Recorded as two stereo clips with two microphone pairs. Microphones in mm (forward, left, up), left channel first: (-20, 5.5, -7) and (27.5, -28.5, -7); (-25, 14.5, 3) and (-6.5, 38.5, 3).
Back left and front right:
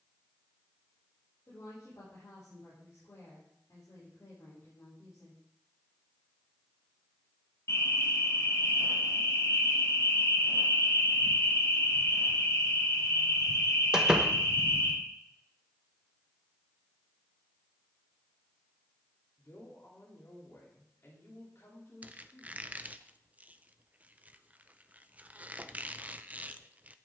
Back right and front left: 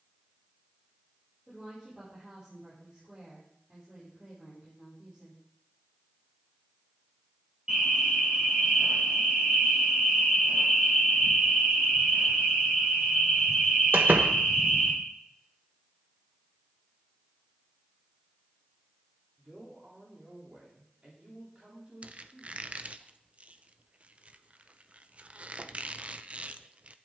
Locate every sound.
1.5 s a woman speaking: 120° left, 5.5 m
7.7 s an alarm: 110° left, 4.5 m
13.9 s a door slam: 45° left, 1.2 m
19.4 s a man speaking: 105° left, 3 m
22.0 s a squeak: 20° left, 0.5 m